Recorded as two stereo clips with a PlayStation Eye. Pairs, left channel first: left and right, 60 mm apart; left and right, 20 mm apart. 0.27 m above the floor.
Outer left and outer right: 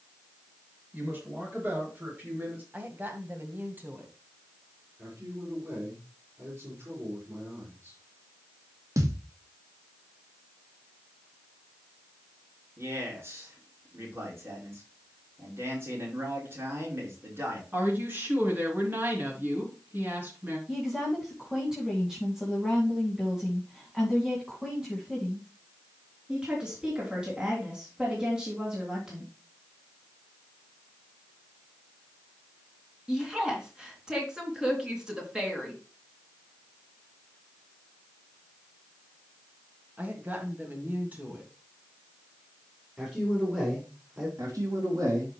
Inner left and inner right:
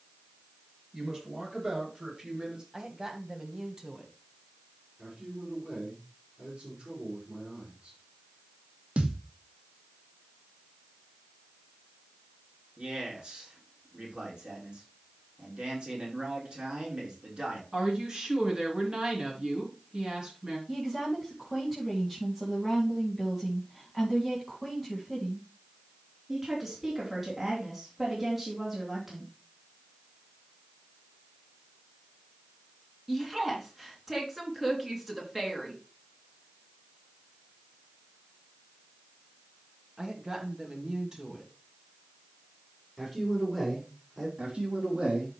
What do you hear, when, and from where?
0.9 s a man speaking: 30° right (ahead or behind), 6 m; by 2.6 s 35° right (ahead or behind), 4.5 m
2.7 s a woman speaking: 30° right (ahead or behind), 1.8 m
5.0 s a man speaking: 40° right (ahead or behind), 5.5 m
9.0 s a thud: 60° right (ahead or behind), 1.7 m
12.8 s a man speaking: 45° right (ahead or behind), 4.5 m
17.7 s a woman speaking: 35° right (ahead or behind), 3.5 m
20.7 s a woman speaking: 10° right (ahead or behind), 2.5 m
26.3 s a woman speaking: 15° right (ahead or behind), 3 m
33.1 s a woman speaking: 15° right (ahead or behind), 3 m
40.0 s a woman speaking: 25° right (ahead or behind), 3 m
43.0 s a man speaking: 10° right (ahead or behind), 5.5 m
44.4 s a man speaking: 65° right (ahead or behind), 3.5 m